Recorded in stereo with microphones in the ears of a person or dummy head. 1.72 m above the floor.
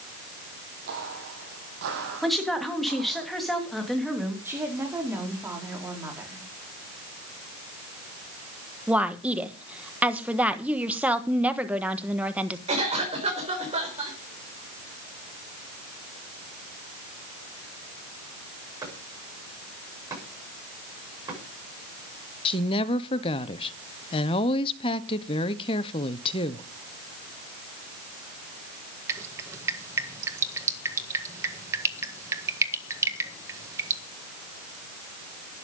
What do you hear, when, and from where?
0.9 s footsteps: 55° right (ahead or behind), 3.5 m; by 3.2 s 70° right (ahead or behind), 5 m
2.2 s a woman speaking: 5° left (ahead or behind), 3 m
4.5 s a woman speaking: 10° right (ahead or behind), 4.5 m
8.9 s a woman speaking: 10° right (ahead or behind), 1.3 m
12.7 s a cough: 30° right (ahead or behind), 5.5 m
18.8 s chopping: 15° right (ahead or behind), 8 m
22.4 s a woman speaking: 25° left (ahead or behind), 0.9 m
29.1 s dripping: 20° right (ahead or behind), 1.7 m